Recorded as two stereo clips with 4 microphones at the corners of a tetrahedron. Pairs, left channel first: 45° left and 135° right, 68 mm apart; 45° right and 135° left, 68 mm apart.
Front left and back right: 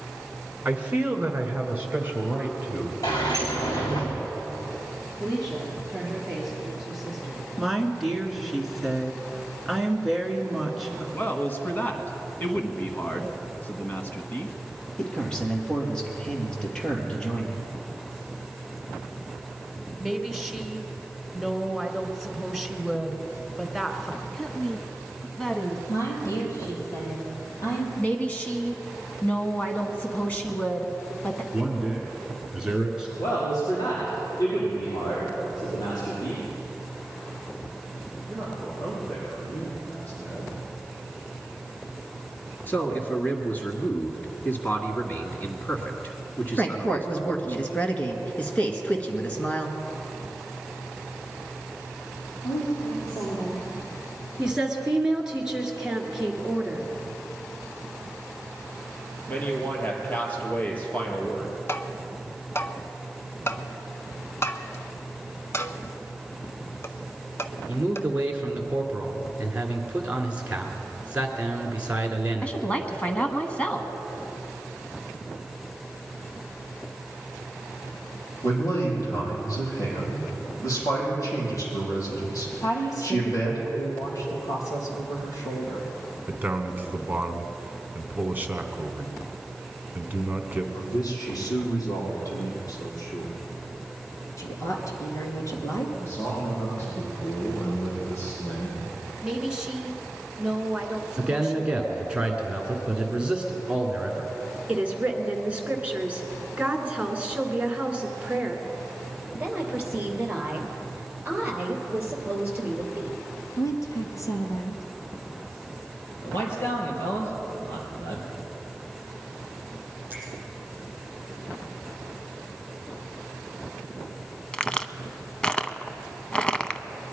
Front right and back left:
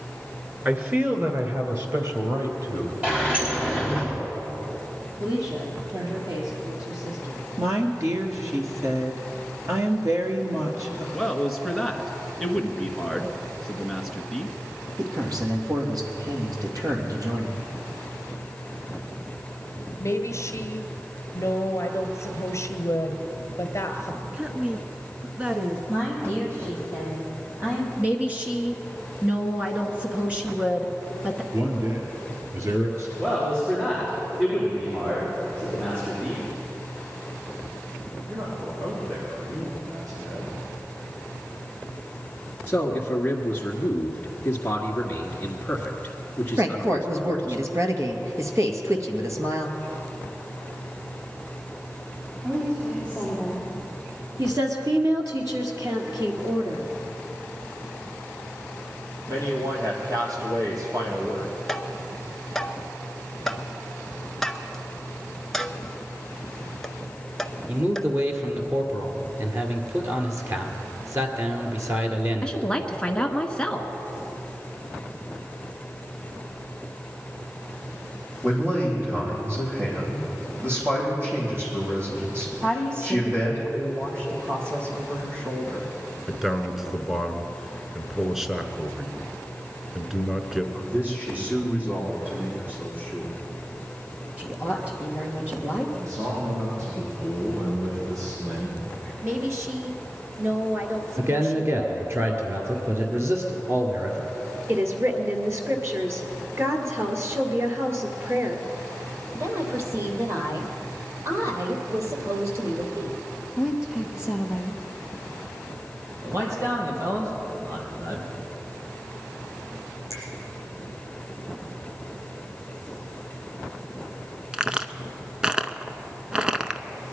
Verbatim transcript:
I feel that I have a special right to. Felicia turned her face towards her sister. My dear, she said, I am very much... Well, as for that, it wouldn't be hard, said the master thief. Carson informed his companions determined to join him. Maybe she... No, I don't suppose she would. But that... Let me... Better... My dear, she said, I'm... Maybe she... No, I don't suppose she would. But that... One day, as Eric's... Well, as for that, it wouldn't be hard, said the master thief. You're not going out there, are you, Master? So, if a rib was removed, his body remained imperfect, which is... Frank Court was working at his bread again, his face twitching with a smile. He says female teachers can't keep order. Many a one have cast away his final word. He moved away from the corporal, and having put on his cap, sat down beside Helene. I should like to find out myself. When laying time is at hand, the spider changes her residence. How do you see it? Watch the process over her shoulder. Get down into the bottom and pull a sack over you. And do not give her. This she soon resolved to make herself sure. She ought to be very much obliged. Solomon must be cool and with this thing. Maybe she... No, I don't suppose Again and again they tried to help it, but it resisted all their effort. It is written in the scriptures, God's house shall be a house of prayer. Then I perceived that I, I was supposed to be the thief. When take some of that? Lights down, you fellas.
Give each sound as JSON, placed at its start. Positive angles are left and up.
{"t": 0.7, "sound": "a man speaking", "azimuth_deg": 175, "distance_m": 1.4}
{"t": 3.0, "sound": "a sliding door", "azimuth_deg": 65, "distance_m": 3.5}
{"t": 5.2, "sound": "a woman speaking", "azimuth_deg": 140, "distance_m": 3.0}
{"t": 7.6, "sound": "a woman speaking", "azimuth_deg": 140, "distance_m": 2.0}
{"t": 11.1, "sound": "a man speaking", "azimuth_deg": 45, "distance_m": 1.5}
{"t": 15.0, "sound": "a man speaking", "azimuth_deg": 120, "distance_m": 3.0}
{"t": 20.0, "sound": "a woman speaking", "azimuth_deg": -45, "distance_m": 1.6}
{"t": 24.3, "sound": "a woman speaking", "azimuth_deg": 110, "distance_m": 1.1}
{"t": 25.9, "sound": "a woman speaking", "azimuth_deg": 85, "distance_m": 5.5}
{"t": 28.0, "sound": "a woman speaking", "azimuth_deg": 90, "distance_m": 1.7}
{"t": 31.5, "sound": "a man speaking", "azimuth_deg": 150, "distance_m": 2.0}
{"t": 33.2, "sound": "a man speaking", "azimuth_deg": 75, "distance_m": 6.0}
{"t": 38.3, "sound": "a man speaking", "azimuth_deg": 110, "distance_m": 5.5}
{"t": 42.7, "sound": "a man speaking", "azimuth_deg": 10, "distance_m": 1.5}
{"t": 46.6, "sound": "a woman speaking", "azimuth_deg": 110, "distance_m": 1.8}
{"t": 52.4, "sound": "a woman speaking", "azimuth_deg": 75, "distance_m": 6.0}
{"t": 54.4, "sound": "a woman speaking", "azimuth_deg": 145, "distance_m": 2.0}
{"t": 59.3, "sound": "a man speaking", "azimuth_deg": 110, "distance_m": 3.5}
{"t": 61.7, "sound": "tapping", "azimuth_deg": 35, "distance_m": 0.7}
{"t": 67.7, "sound": "a man speaking", "azimuth_deg": 160, "distance_m": 1.6}
{"t": 72.4, "sound": "a woman speaking", "azimuth_deg": 10, "distance_m": 1.3}
{"t": 78.4, "sound": "a man speaking", "azimuth_deg": 80, "distance_m": 6.5}
{"t": 82.6, "sound": "a woman speaking", "azimuth_deg": 85, "distance_m": 4.5}
{"t": 86.3, "sound": "a man speaking", "azimuth_deg": -150, "distance_m": 1.1}
{"t": 90.7, "sound": "a man speaking", "azimuth_deg": 70, "distance_m": 4.5}
{"t": 94.4, "sound": "a woman speaking", "azimuth_deg": 70, "distance_m": 3.0}
{"t": 96.0, "sound": "a man speaking", "azimuth_deg": 100, "distance_m": 5.5}
{"t": 99.2, "sound": "a woman speaking", "azimuth_deg": 155, "distance_m": 1.9}
{"t": 101.2, "sound": "a man speaking", "azimuth_deg": 155, "distance_m": 1.8}
{"t": 104.7, "sound": "a woman speaking", "azimuth_deg": 160, "distance_m": 1.8}
{"t": 109.3, "sound": "a woman speaking", "azimuth_deg": 160, "distance_m": 3.0}
{"t": 113.6, "sound": "a woman speaking", "azimuth_deg": 60, "distance_m": 1.9}
{"t": 116.2, "sound": "a man speaking", "azimuth_deg": 95, "distance_m": 4.0}
{"t": 120.1, "sound": "a finger snap", "azimuth_deg": 165, "distance_m": 6.5}
{"t": 124.5, "sound": "a crack", "azimuth_deg": 90, "distance_m": 0.5}